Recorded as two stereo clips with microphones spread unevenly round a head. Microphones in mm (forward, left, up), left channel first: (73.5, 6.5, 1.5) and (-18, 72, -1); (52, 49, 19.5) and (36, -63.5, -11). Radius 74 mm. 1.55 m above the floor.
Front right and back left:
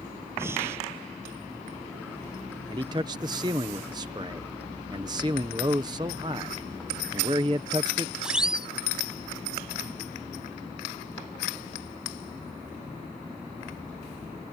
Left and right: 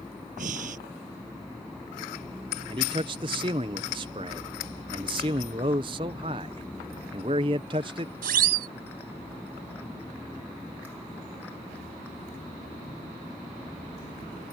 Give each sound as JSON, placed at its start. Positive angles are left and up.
{"t": 0.4, "sound": "breathing", "azimuth_deg": -140}
{"t": 2.7, "sound": "a man speaking", "azimuth_deg": -150}
{"t": 8.2, "sound": "a siren", "azimuth_deg": -130}